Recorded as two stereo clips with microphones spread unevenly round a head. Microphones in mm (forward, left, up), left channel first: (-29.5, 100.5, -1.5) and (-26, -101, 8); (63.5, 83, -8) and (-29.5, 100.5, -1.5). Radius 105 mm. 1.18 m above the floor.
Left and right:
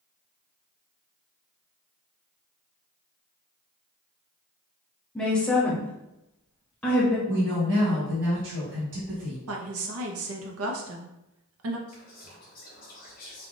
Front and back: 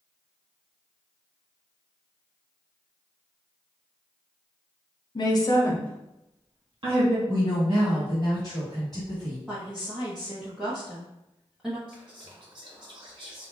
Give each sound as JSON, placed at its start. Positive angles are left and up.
{"t": 5.2, "sound": "a woman speaking", "azimuth_deg": 5, "distance_m": 0.9}
{"t": 7.3, "sound": "a woman speaking", "azimuth_deg": -115, "distance_m": 1.4}
{"t": 9.5, "sound": "a woman speaking", "azimuth_deg": -105, "distance_m": 0.8}
{"t": 11.9, "sound": "whispering", "azimuth_deg": 135, "distance_m": 1.3}